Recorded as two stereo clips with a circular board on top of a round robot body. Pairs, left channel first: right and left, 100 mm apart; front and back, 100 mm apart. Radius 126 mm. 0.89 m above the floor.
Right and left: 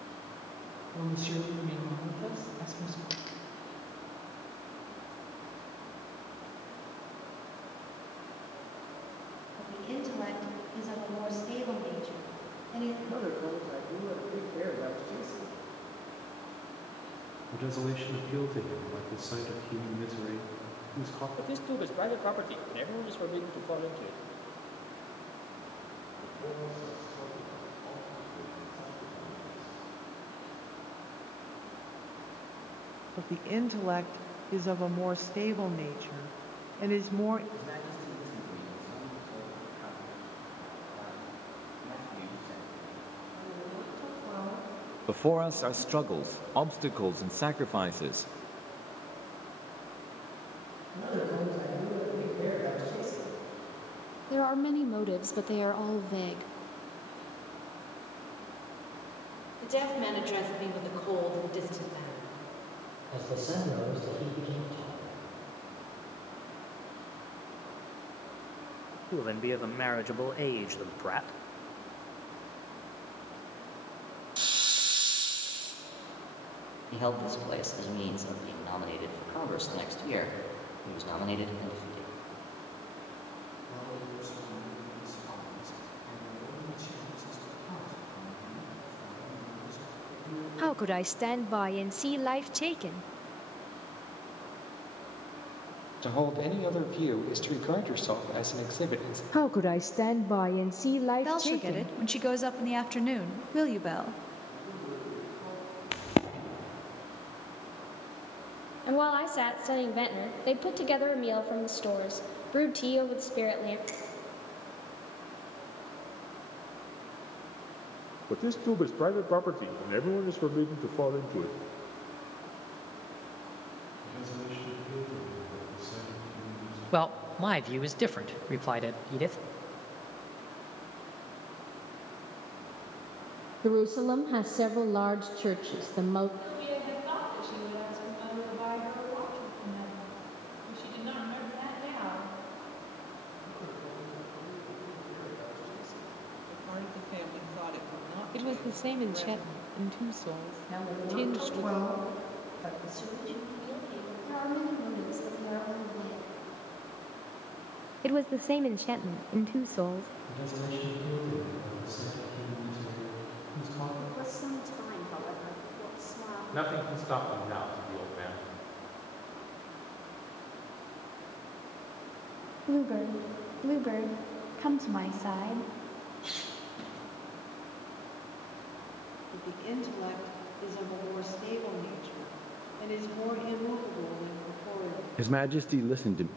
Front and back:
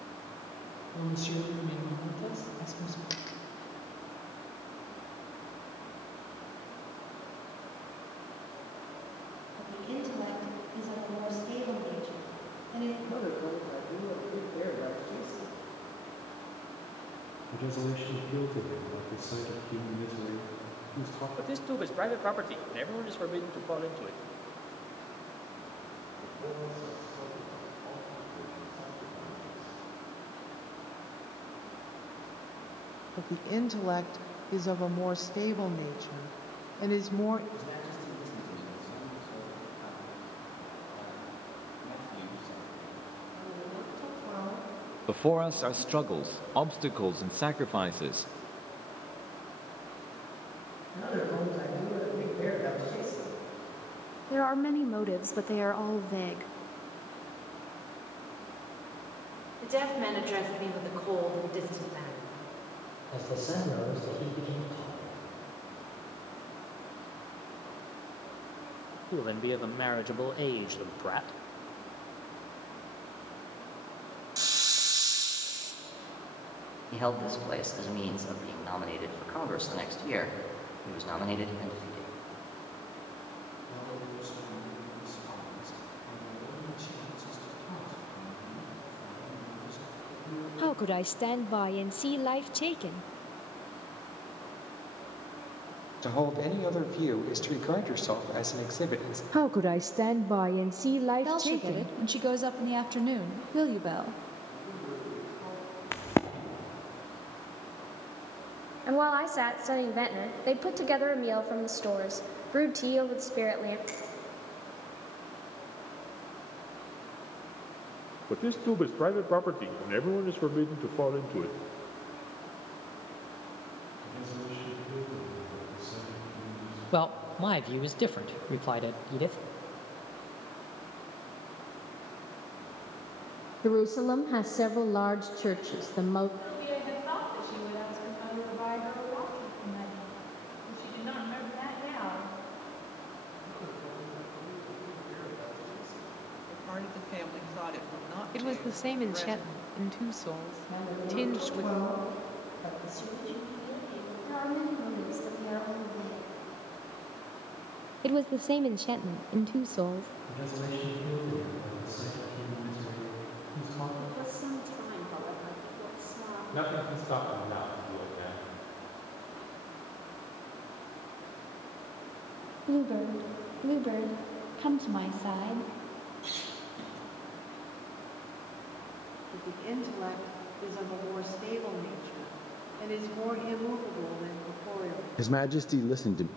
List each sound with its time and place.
0.9 s a woman speaking: 20° left, 4.5 m; by 3.0 s 10° left, 6 m
3.1 s a dropped coin: 50° right, 0.7 m
9.6 s a woman speaking: 175° right, 9 m
13.0 s a man speaking: 30° left, 2.5 m
17.5 s a man speaking: 5° left, 3 m
21.4 s a man speaking: 95° right, 1.6 m
26.2 s a man speaking: 130° right, 5.5 m
33.1 s a woman speaking: 30° left, 1.1 m
37.5 s a man speaking: 25° left, 7.5 m
43.3 s a woman speaking: 135° left, 8 m
45.1 s a man speaking: 125° left, 0.8 m
50.9 s a man speaking: 75° left, 6.5 m
54.3 s a woman speaking: 70° right, 0.8 m
59.6 s a woman speaking: 110° right, 4 m
63.1 s a man speaking: 55° left, 3.5 m
69.1 s a man speaking: 30° right, 0.8 m
74.4 s a hiss: 130° left, 1.9 m
76.9 s a man speaking: 75° right, 2.5 m
83.7 s a man speaking: 35° right, 6.5 m
90.6 s a woman speaking: 5° left, 0.6 m
96.0 s a man speaking: 50° right, 1.5 m
99.3 s a woman speaking: 135° right, 0.6 m
101.2 s a woman speaking: 170° right, 1.0 m
104.5 s a man speaking: 115° left, 7.5 m
105.9 s a crack: 65° right, 0.6 m
108.9 s a woman speaking: 120° right, 1.3 m
113.9 s a finger snap: 115° left, 4 m
118.3 s a man speaking: 65° right, 0.9 m
124.0 s a man speaking: straight behind, 6.5 m
126.9 s a man speaking: straight ahead, 1.0 m
133.6 s a woman speaking: 55° left, 0.8 m
136.4 s a woman speaking: 65° left, 7.5 m
143.4 s a man speaking: 115° right, 6 m
146.5 s a woman speaking: 90° left, 2.5 m
148.3 s a woman speaking: 90° left, 0.9 m
150.7 s a woman speaking: straight ahead, 7 m
152.8 s a woman speaking: 5° right, 4.5 m
154.2 s a woman speaking: 50° right, 7 m
158.0 s a woman speaking: 160° left, 0.5 m
160.3 s a man speaking: 60° right, 5.5 m
164.0 s a woman speaking: 145° right, 2 m
166.5 s a man speaking: 5° right, 3 m
172.7 s a woman speaking: 155° left, 2.5 m
176.2 s a squeak: 175° left, 3 m
179.3 s a woman speaking: 110° right, 2.5 m
185.2 s a man speaking: 25° left, 0.6 m